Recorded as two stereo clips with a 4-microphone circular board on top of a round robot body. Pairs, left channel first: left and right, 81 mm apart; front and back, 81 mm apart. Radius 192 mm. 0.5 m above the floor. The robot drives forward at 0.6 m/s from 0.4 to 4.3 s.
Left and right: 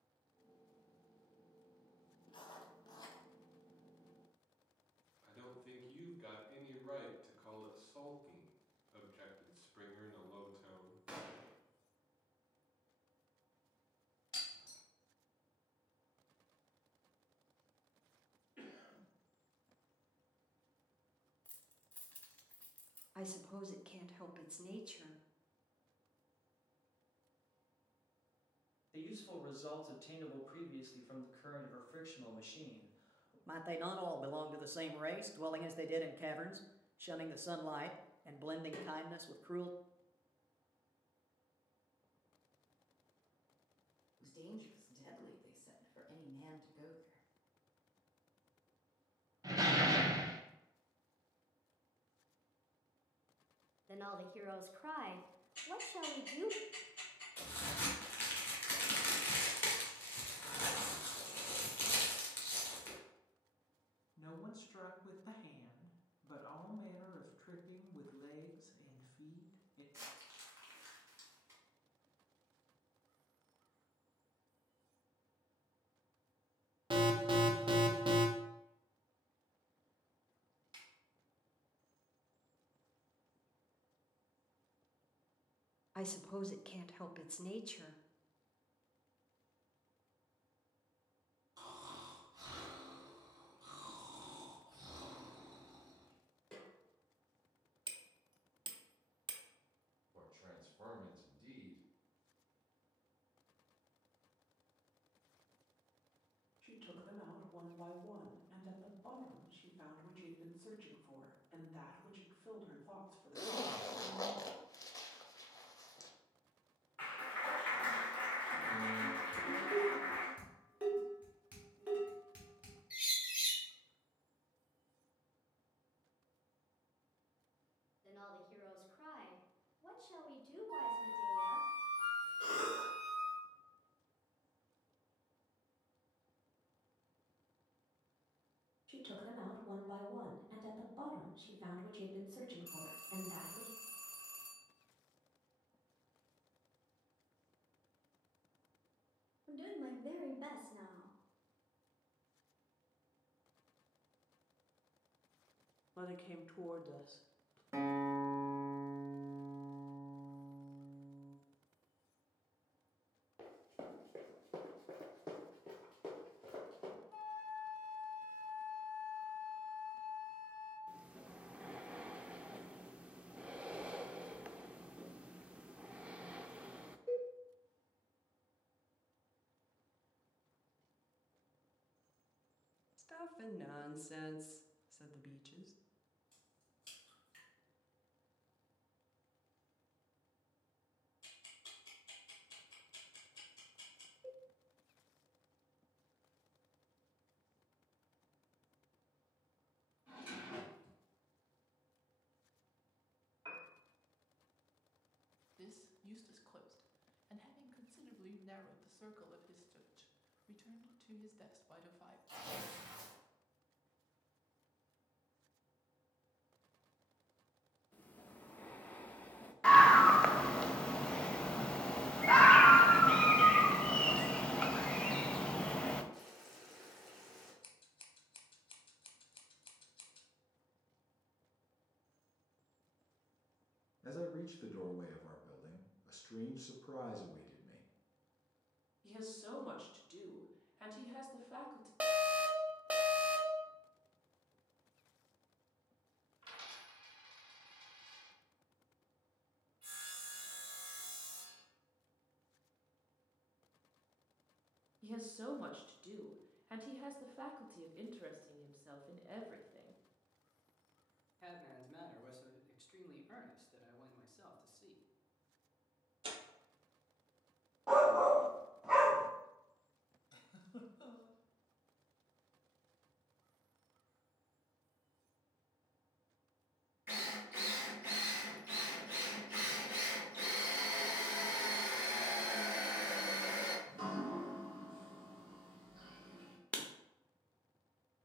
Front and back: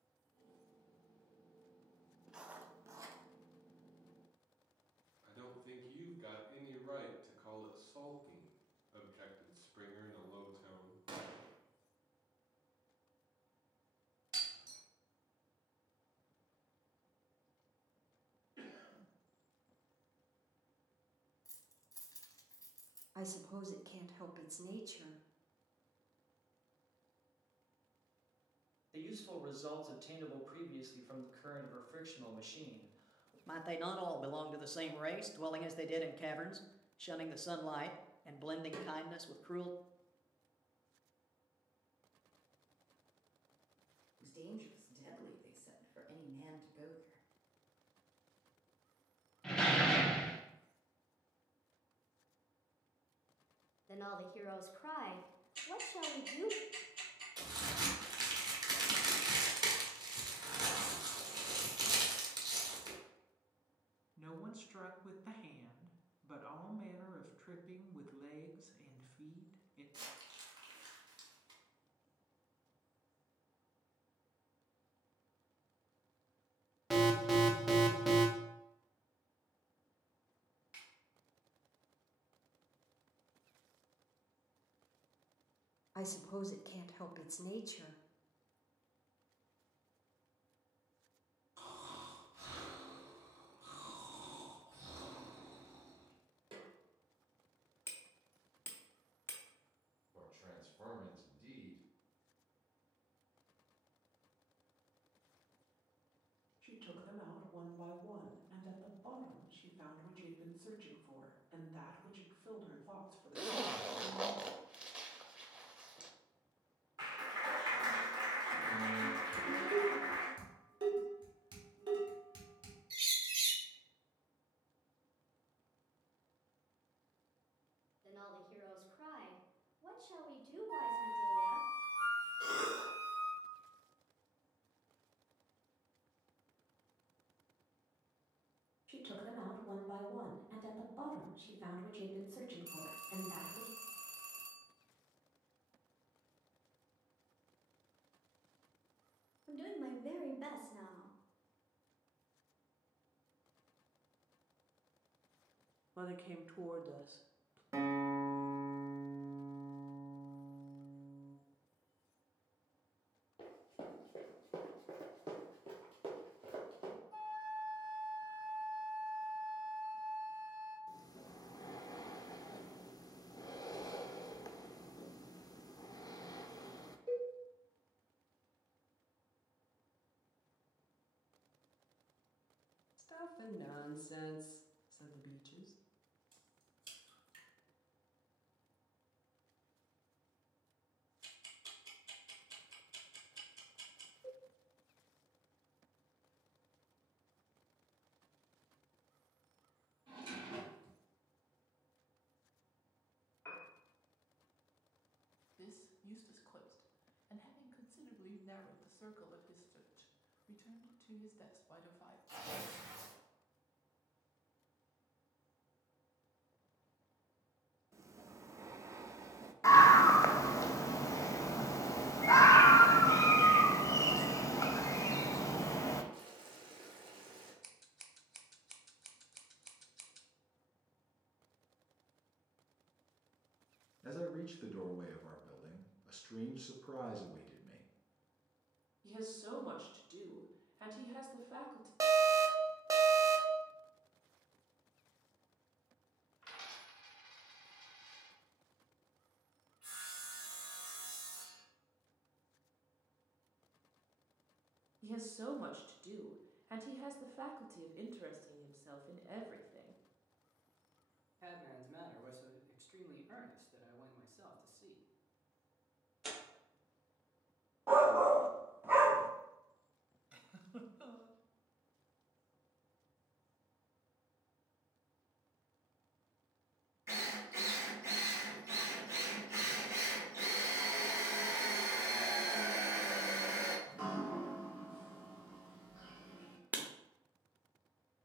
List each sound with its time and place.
2.3 s writing: 95° left, 0.7 m; by 3.2 s 135° left, 0.9 m
5.2 s a man speaking: 170° right, 1.5 m
11.1 s a gunshot: 165° right, 0.7 m
14.3 s breaking glass: 140° left, 0.6 m
18.6 s a cough: 155° right, 1.9 m
21.4 s keys jangling: 25° left, 0.9 m
23.1 s a woman speaking: 165° right, 0.9 m
28.9 s a man speaking: 140° left, 1.7 m
33.5 s a man speaking: 70° right, 0.7 m
38.7 s a snare drum: 155° left, 1.2 m
44.2 s a woman speaking: 130° left, 2.5 m
49.4 s a door slam: 80° right, 0.9 m
53.9 s a woman speaking: 35° right, 0.8 m
55.5 s ticking: 165° left, 1.9 m
57.4 s a crack: 150° left, 1.5 m
64.2 s a woman speaking: 105° left, 1.2 m
69.9 s crumpling: 150° right, 0.8 m
76.9 s an alarm: 90° right, 0.8 m
80.7 s a snare drum: 105° right, 1.4 m
86.0 s a woman speaking: 15° left, 0.7 m
91.6 s snoring: 125° right, 1.3 m
96.5 s a snare drum: 170° left, 1.5 m
97.9 s hammering: 65° right, 0.7 m
100.1 s a man speaking: 105° right, 2 m
106.6 s a woman speaking: straight behind, 2.5 m
113.3 s a zipper: 105° left, 0.9 m
117.0 s a clap: 160° left, 1.5 m
119.3 s dishes clattering: 160° right, 1.3 m
122.9 s a bird: 165° right, 0.8 m
128.0 s a woman speaking: 175° left, 2 m
130.7 s a flute: 120° right, 1.3 m
132.4 s a cough: 165° left, 2 m
138.9 s a woman speaking: 115° right, 2.0 m
142.7 s a phone ringing: 140° left, 1.1 m
149.5 s a woman speaking: 90° right, 1.5 m
156.0 s a woman speaking: 140° left, 0.8 m
157.7 s a guitar: 135° right, 0.9 m
163.4 s running footsteps: 25° right, 1.2 m; by 166.9 s straight behind, 1.8 m
167.1 s a flute: 170° left, 1.9 m
170.9 s breathing: 15° right, 0.6 m
177.1 s a cowbell: 145° right, 1.2 m
183.0 s a woman speaking: straight ahead, 0.9 m
186.3 s a crack: 170° left, 2.5 m
191.2 s ticking: 135° left, 1.1 m
194.2 s a cowbell: 35° right, 1.3 m
200.1 s a drawer: 165° right, 2 m
203.4 s a piano: 65° right, 1.0 m
205.6 s a woman speaking: 5° right, 1.1 m
212.3 s tearing paper: 125° right, 1.1 m
217.9 s breathing: 150° left, 0.6 m
219.6 s a scream: 20° left, 0.8 m
226.1 s boiling: straight behind, 1.1 m
227.6 s scissors: 95° left, 0.6 m
234.0 s a man speaking: 85° left, 1.4 m
239.0 s a woman speaking: 170° right, 1.6 m
242.0 s an alarm: 155° right, 0.8 m
246.4 s a dropped coin: 85° right, 1.6 m
249.8 s sawing: 95° right, 1.6 m
255.0 s a woman speaking: 150° right, 0.9 m
261.4 s a man speaking: 170° left, 1.2 m
266.2 s tearing paper: 90° right, 0.7 m
267.9 s a shout: 160° right, 0.9 m
270.3 s a giggle: 105° left, 0.9 m
277.1 s a drill: 145° right, 1.5 m
283.9 s dripping: 105° right, 1.2 m
286.7 s writing: 145° left, 1.0 m